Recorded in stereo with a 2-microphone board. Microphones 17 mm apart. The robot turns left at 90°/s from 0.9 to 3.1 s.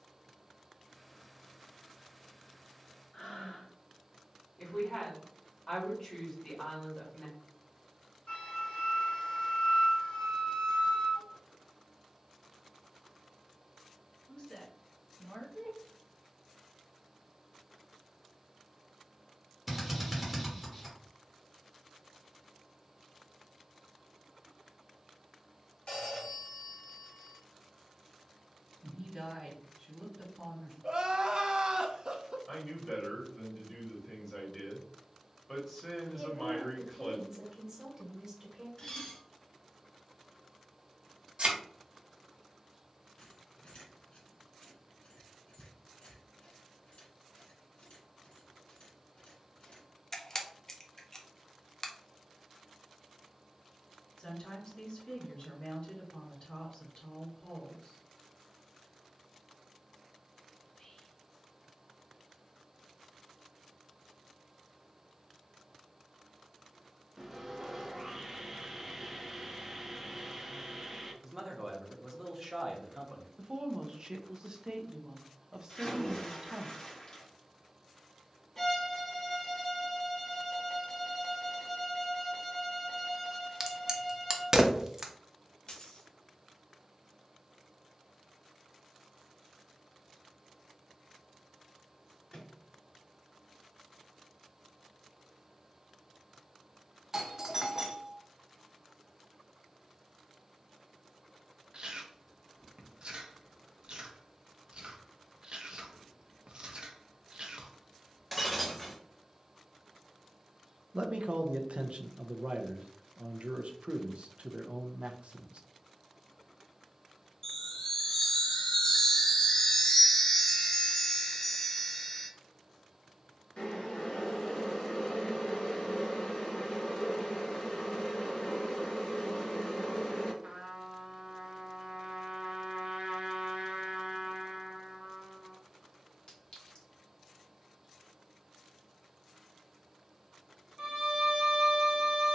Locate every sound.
3.1 s breathing: 40° left (ahead or behind), 2 m
4.6 s a woman speaking: 20° left (ahead or behind), 1.8 m
8.3 s a flute: 85° left, 1.4 m
14.3 s a woman speaking: 50° left (ahead or behind), 1.6 m
19.7 s a drill: centre (ahead or behind), 1.4 m
25.9 s a phone ringing: 75° left (ahead or behind), 1.5 m
28.8 s a woman speaking: 35° right (ahead or behind), 1.4 m
30.8 s crying: 45° right (ahead or behind), 0.5 m
32.5 s a man speaking: 10° left (ahead or behind), 1.7 m
36.1 s a woman speaking: 25° right (ahead or behind), 1.3 m
38.8 s dishes clattering: 35° left (ahead or behind), 1.0 m
41.4 s a thud: 70° right (ahead or behind), 1.5 m
43.2 s a squeak: 65° left (ahead or behind), 2.0 m
50.1 s a camera shutter: 30° left (ahead or behind), 0.6 m
54.2 s a woman speaking: 45° left (ahead or behind), 1.9 m
60.6 s whispering: 35° left (ahead or behind), 0.5 m
67.2 s sawing: 20° right (ahead or behind), 0.7 m
71.2 s a man speaking: 20° right (ahead or behind), 1.0 m
73.4 s a woman speaking: 40° right (ahead or behind), 0.7 m
75.7 s a splash: 50° left (ahead or behind), 1.5 m
78.6 s a violin: 20° left (ahead or behind), 0.8 m
83.6 s a crack: 30° right (ahead or behind), 0.6 m
85.7 s a dropped coin: 40° left (ahead or behind), 0.9 m
92.3 s a microwave: 45° left (ahead or behind), 1.8 m
97.1 s a doorbell: 25° right (ahead or behind), 0.5 m
101.7 s chewing: 55° right (ahead or behind), 0.7 m
108.3 s breaking glass: 5° right (ahead or behind), 0.9 m
110.9 s a man speaking: 80° right, 0.5 m
117.4 s a chime: 35° left (ahead or behind), 0.8 m
123.6 s boiling: 75° left (ahead or behind), 2 m
130.4 s a trumpet: 65° right (ahead or behind), 0.8 m
136.3 s a clink: 60° left (ahead or behind), 1.6 m
140.8 s a violin: 65° right (ahead or behind), 1.9 m